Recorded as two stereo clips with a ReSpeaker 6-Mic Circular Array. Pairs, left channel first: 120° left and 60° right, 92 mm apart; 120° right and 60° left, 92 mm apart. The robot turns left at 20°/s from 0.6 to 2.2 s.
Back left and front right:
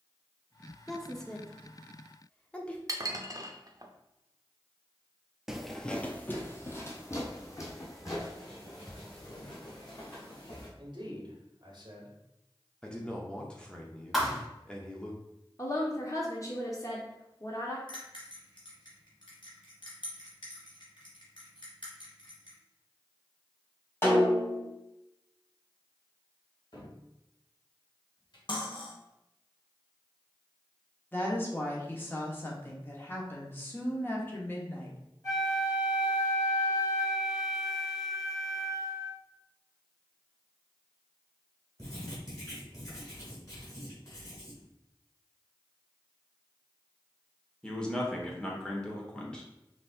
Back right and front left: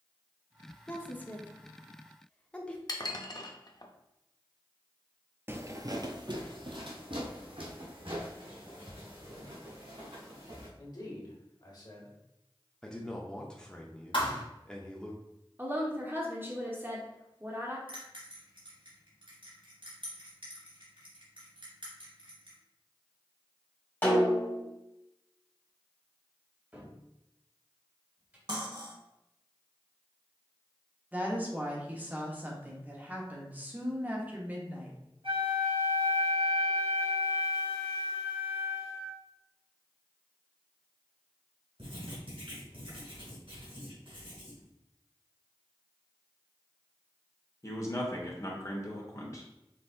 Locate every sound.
0.9 s a woman speaking: 155° right, 0.7 m; by 2.8 s straight behind, 0.7 m
2.9 s dishes clattering: 95° right, 0.6 m
5.5 s footsteps: 20° left, 0.5 m; by 10.7 s 75° left, 3 m
10.8 s a man speaking: 90° right, 1.5 m
12.8 s a man speaking: straight behind, 0.6 m
14.1 s a thud: 145° right, 1.0 m
15.6 s a woman speaking: 110° left, 0.8 m
17.9 s a bell: 90° left, 2 m
24.0 s a snare drum: 175° left, 1.9 m
26.7 s a cupboard door: 130° left, 1.9 m
28.5 s cutlery clinking: 95° left, 1.3 m
31.1 s a woman speaking: 100° left, 1.0 m
35.2 s a flute: 65° left, 2 m
41.8 s writing: 70° left, 2.5 m
47.6 s a man speaking: 160° right, 1.2 m